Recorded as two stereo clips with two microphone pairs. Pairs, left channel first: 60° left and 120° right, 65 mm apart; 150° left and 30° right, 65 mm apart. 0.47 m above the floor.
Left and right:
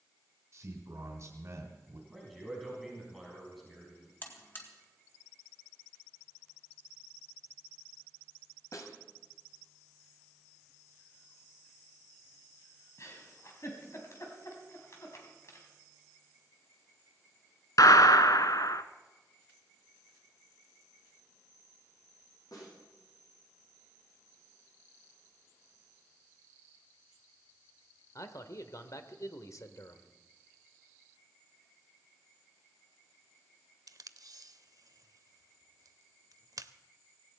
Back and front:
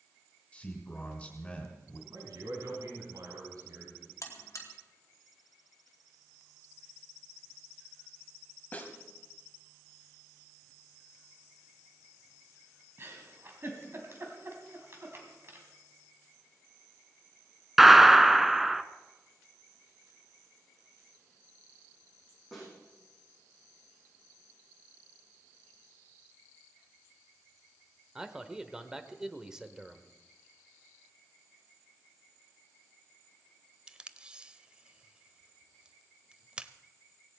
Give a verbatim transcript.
See bronzed men with Mind you, I don't mean that Myra was married to I thought he had gone back to Italy, said Durham.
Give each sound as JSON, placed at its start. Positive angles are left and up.
{"t": 0.5, "sound": "a man speaking", "azimuth_deg": -145, "distance_m": 2.5}
{"t": 2.1, "sound": "a man speaking", "azimuth_deg": -35, "distance_m": 4.5}
{"t": 4.2, "sound": "a buzzer", "azimuth_deg": 115, "distance_m": 2.5}
{"t": 8.7, "sound": "a snare drum", "azimuth_deg": 85, "distance_m": 2.0}
{"t": 13.0, "sound": "a giggle", "azimuth_deg": 15, "distance_m": 3.0}
{"t": 17.8, "sound": "a gunshot", "azimuth_deg": 55, "distance_m": 0.7}
{"t": 22.5, "sound": "a snare drum", "azimuth_deg": 55, "distance_m": 10.0}
{"t": 28.1, "sound": "a man speaking", "azimuth_deg": 45, "distance_m": 1.2}
{"t": 33.9, "sound": "tape being pulled", "azimuth_deg": -105, "distance_m": 0.6}